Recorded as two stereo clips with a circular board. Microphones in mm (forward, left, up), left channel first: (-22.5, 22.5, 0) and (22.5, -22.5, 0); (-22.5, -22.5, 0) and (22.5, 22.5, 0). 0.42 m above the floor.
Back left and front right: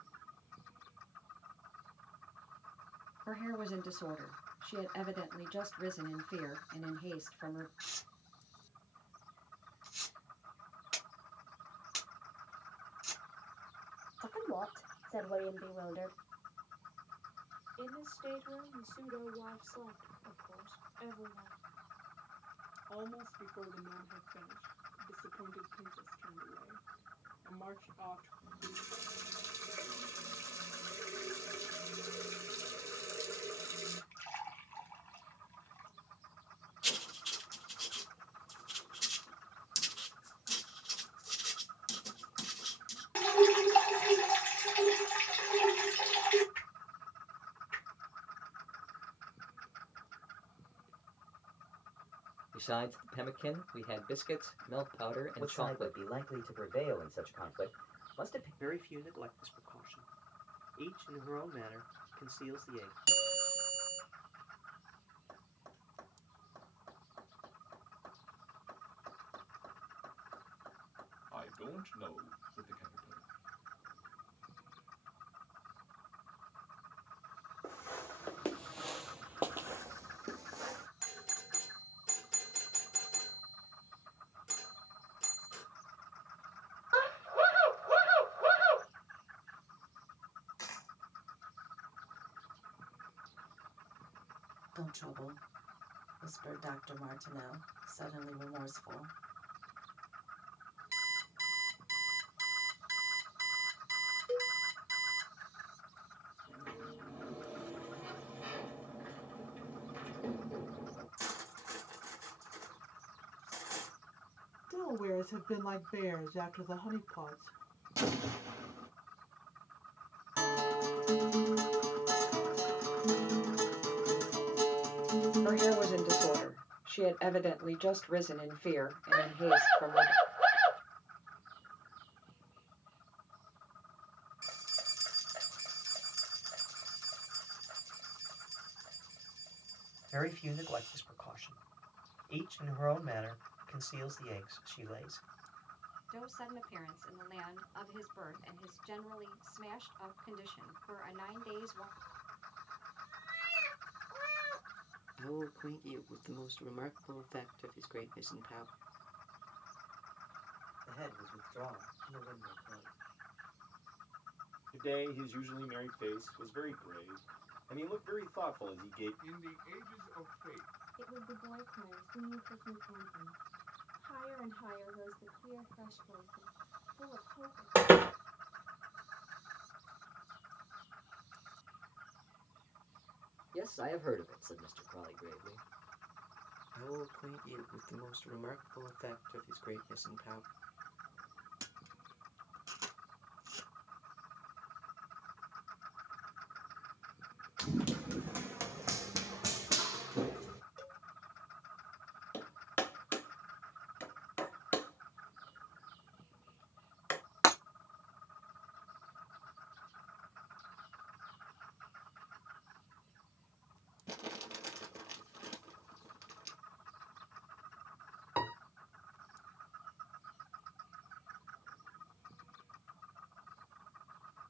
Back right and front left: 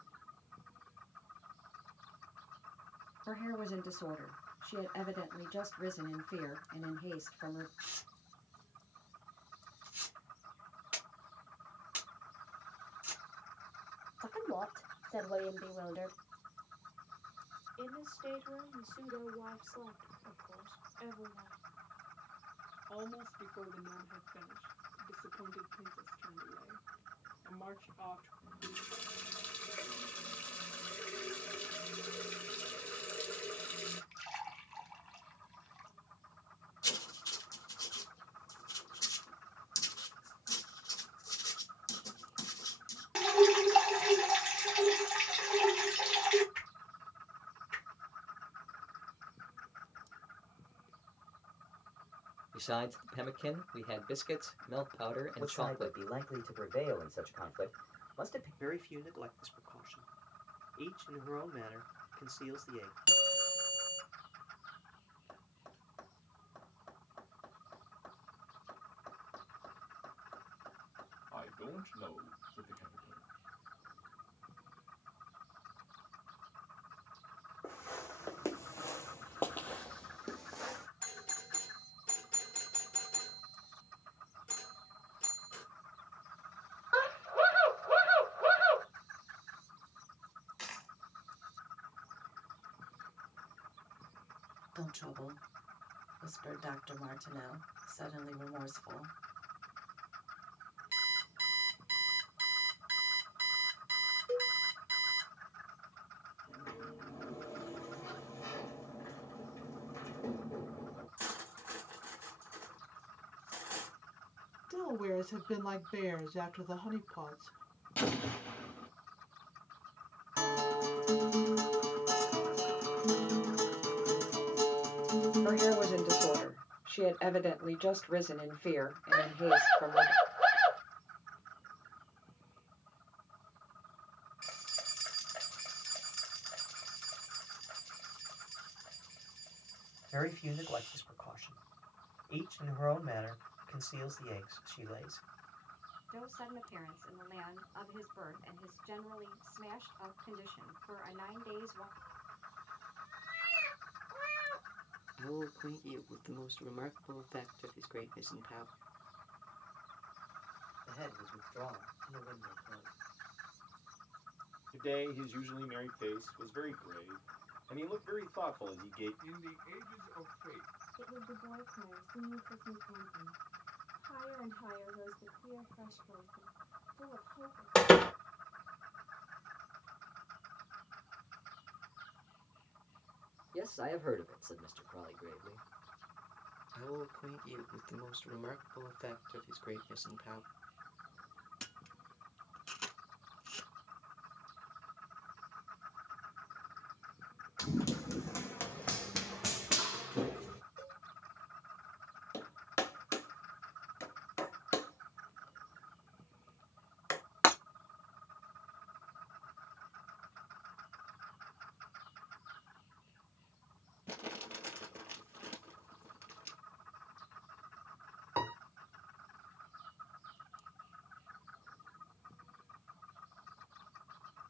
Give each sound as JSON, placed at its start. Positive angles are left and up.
{"t": 3.3, "sound": "a woman speaking", "azimuth_deg": -110, "distance_m": 1.6}
{"t": 7.8, "sound": "tearing paper", "azimuth_deg": 30, "distance_m": 1.6}
{"t": 14.2, "sound": "a woman speaking", "azimuth_deg": 175, "distance_m": 1.5}
{"t": 17.8, "sound": "a woman speaking", "azimuth_deg": -15, "distance_m": 1.4}
{"t": 22.9, "sound": "a woman speaking", "azimuth_deg": -60, "distance_m": 1.5}
{"t": 28.4, "sound": "a running tap", "azimuth_deg": -70, "distance_m": 0.8}
{"t": 34.1, "sound": "a splash", "azimuth_deg": 125, "distance_m": 1.0}
{"t": 36.8, "sound": "writing", "azimuth_deg": -135, "distance_m": 0.7}
{"t": 43.1, "sound": "dripping", "azimuth_deg": 110, "distance_m": 1.0}
{"t": 46.5, "sound": "a whoosh", "azimuth_deg": -20, "distance_m": 1.5}
{"t": 52.5, "sound": "a man speaking", "azimuth_deg": 135, "distance_m": 0.9}
{"t": 55.4, "sound": "a man speaking", "azimuth_deg": -170, "distance_m": 1.6}
{"t": 58.6, "sound": "a man speaking", "azimuth_deg": -35, "distance_m": 0.8}
{"t": 63.1, "sound": "a bell", "azimuth_deg": -30, "distance_m": 2.5}
{"t": 65.3, "sound": "tapping", "azimuth_deg": -35, "distance_m": 2.5}
{"t": 71.3, "sound": "a man speaking", "azimuth_deg": -125, "distance_m": 1.8}
{"t": 77.6, "sound": "footsteps", "azimuth_deg": 180, "distance_m": 1.1}
{"t": 81.0, "sound": "a doorbell", "azimuth_deg": -110, "distance_m": 1.4}
{"t": 86.9, "sound": "a scream", "azimuth_deg": -10, "distance_m": 2.5}
{"t": 90.6, "sound": "a dropped coin", "azimuth_deg": 140, "distance_m": 0.9}
{"t": 94.8, "sound": "a woman speaking", "azimuth_deg": -30, "distance_m": 2.5}
{"t": 100.9, "sound": "an alarm clock", "azimuth_deg": -10, "distance_m": 1.4}
{"t": 104.3, "sound": "a cowbell", "azimuth_deg": 15, "distance_m": 1.9}
{"t": 106.5, "sound": "a sliding door", "azimuth_deg": -105, "distance_m": 1.0}
{"t": 111.2, "sound": "cutlery clinking", "azimuth_deg": -10, "distance_m": 1.8}
{"t": 114.7, "sound": "a woman speaking", "azimuth_deg": 145, "distance_m": 1.2}
{"t": 118.0, "sound": "an explosion", "azimuth_deg": -70, "distance_m": 0.9}
{"t": 120.4, "sound": "a guitar", "azimuth_deg": 0, "distance_m": 2.0}
{"t": 125.4, "sound": "a woman speaking", "azimuth_deg": -175, "distance_m": 1.2}
{"t": 129.1, "sound": "a scream", "azimuth_deg": -15, "distance_m": 0.8}
{"t": 134.4, "sound": "keys jangling", "azimuth_deg": -55, "distance_m": 1.6}
{"t": 140.1, "sound": "a man speaking", "azimuth_deg": -140, "distance_m": 1.9}
{"t": 146.1, "sound": "a woman speaking", "azimuth_deg": 30, "distance_m": 1.1}
{"t": 152.0, "sound": "a cat meowing", "azimuth_deg": -5, "distance_m": 1.4}
{"t": 155.2, "sound": "a man speaking", "azimuth_deg": -175, "distance_m": 0.9}
{"t": 160.9, "sound": "a man speaking", "azimuth_deg": -25, "distance_m": 2.0}
{"t": 164.7, "sound": "a man speaking", "azimuth_deg": 170, "distance_m": 1.2}
{"t": 169.2, "sound": "a man speaking", "azimuth_deg": 10, "distance_m": 1.7}
{"t": 171.0, "sound": "a woman speaking", "azimuth_deg": -150, "distance_m": 1.4}
{"t": 177.8, "sound": "a door slam", "azimuth_deg": -65, "distance_m": 0.8}
{"t": 183.5, "sound": "a man speaking", "azimuth_deg": 0, "distance_m": 0.8}
{"t": 186.7, "sound": "a man speaking", "azimuth_deg": 160, "distance_m": 1.0}
{"t": 191.6, "sound": "a camera shutter", "azimuth_deg": -55, "distance_m": 0.8}
{"t": 197.6, "sound": "running footsteps", "azimuth_deg": -125, "distance_m": 1.2}
{"t": 200.8, "sound": "a cowbell", "azimuth_deg": -135, "distance_m": 1.7}
{"t": 202.3, "sound": "hammering", "azimuth_deg": -175, "distance_m": 0.7}
{"t": 207.4, "sound": "breaking glass", "azimuth_deg": 175, "distance_m": 0.9}
{"t": 214.1, "sound": "crumpling", "azimuth_deg": -5, "distance_m": 1.7}
{"t": 218.4, "sound": "a piano", "azimuth_deg": 10, "distance_m": 0.7}